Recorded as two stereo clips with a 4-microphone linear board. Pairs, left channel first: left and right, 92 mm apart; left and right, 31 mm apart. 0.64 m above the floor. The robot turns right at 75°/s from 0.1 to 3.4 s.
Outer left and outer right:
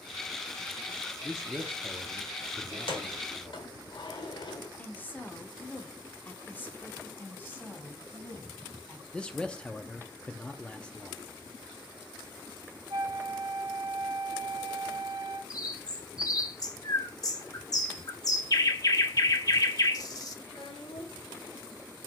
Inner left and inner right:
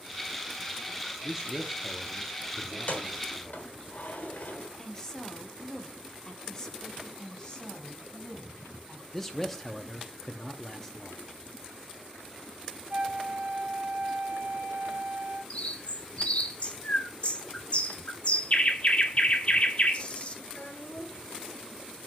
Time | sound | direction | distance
1.2 | a man speaking | 175° right | 0.8 m
2.7 | keys jangling | 55° left (ahead or behind) | 1.6 m
4.8 | a woman speaking | 20° left (ahead or behind) | 1.4 m
7.2 | a woman speaking | 20° left (ahead or behind) | 3 m
9.1 | a man speaking | 10° left (ahead or behind) | 0.6 m
12.9 | a flute | 45° right (ahead or behind) | 0.8 m
15.5 | a bird | 45° left (ahead or behind) | 0.9 m
20.4 | a child speaking | 75° left (ahead or behind) | 4 m